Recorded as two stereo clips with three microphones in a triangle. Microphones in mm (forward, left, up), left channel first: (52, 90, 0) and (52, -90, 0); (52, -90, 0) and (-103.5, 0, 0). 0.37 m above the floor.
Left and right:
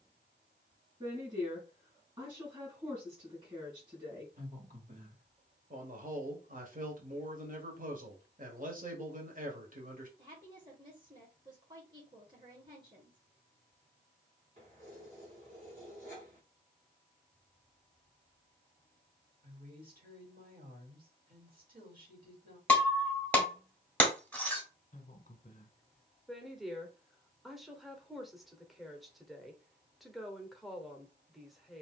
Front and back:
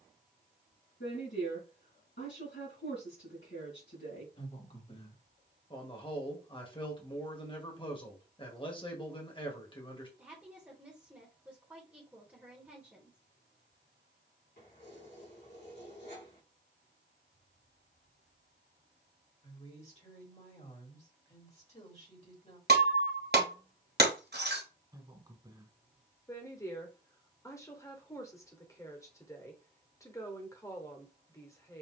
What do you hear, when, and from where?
1.0 s a woman speaking: 25° right, 3.5 m
4.4 s a woman speaking: 75° right, 2 m
5.7 s a man speaking: 85° right, 1.4 m
10.2 s a woman speaking: 135° right, 1.4 m
14.6 s keys jangling: 50° right, 2.5 m
19.4 s a woman speaking: 75° right, 2.5 m
22.7 s breaking glass: 170° left, 1.4 m
24.9 s a woman speaking: 95° left, 1.1 m
26.3 s a woman speaking: straight ahead, 1.1 m